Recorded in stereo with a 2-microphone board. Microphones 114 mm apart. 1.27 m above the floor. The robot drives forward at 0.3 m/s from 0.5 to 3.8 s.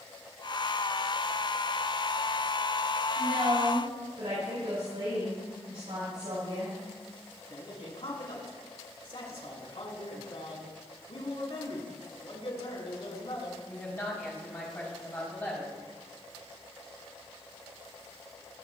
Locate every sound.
3.1 s a woman speaking: 60° right (ahead or behind), 4.5 m
7.5 s a man speaking: 70° left (ahead or behind), 2.5 m
13.7 s a woman speaking: 20° left (ahead or behind), 4 m